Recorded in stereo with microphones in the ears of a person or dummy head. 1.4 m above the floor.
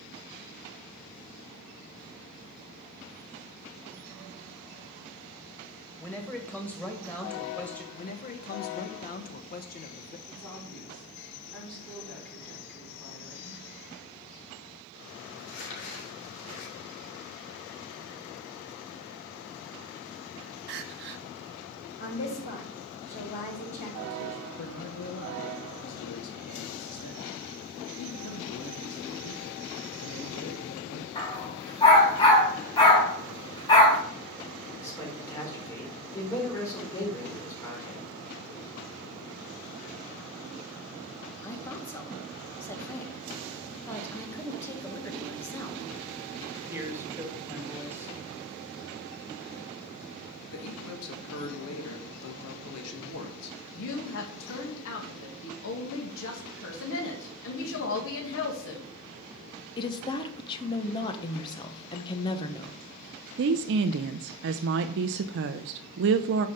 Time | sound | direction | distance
6.0 | a man speaking | 5° left (ahead or behind) | 1.8 m
7.9 | a man speaking | 40° left (ahead or behind) | 1.1 m
10.3 | a woman speaking | 5° left (ahead or behind) | 5.5 m
15.3 | crumpling | 75° left (ahead or behind) | 3 m
20.7 | crying | 55° right (ahead or behind) | 1.1 m
22.0 | a woman speaking | 55° left (ahead or behind) | 3 m
24.4 | a man speaking | 85° left | 1.2 m
31.1 | a dog barking | 25° left (ahead or behind) | 4 m
34.8 | a man speaking | 20° left (ahead or behind) | 4.5 m
41.4 | a woman speaking | 15° left (ahead or behind) | 1.6 m
46.7 | a man speaking | 10° right (ahead or behind) | 1.8 m
50.5 | a man speaking | 80° left | 2.0 m
53.7 | a woman speaking | 70° left (ahead or behind) | 1.7 m
59.8 | a woman speaking | 30° left (ahead or behind) | 1.2 m
63.4 | a woman speaking | 60° right (ahead or behind) | 0.5 m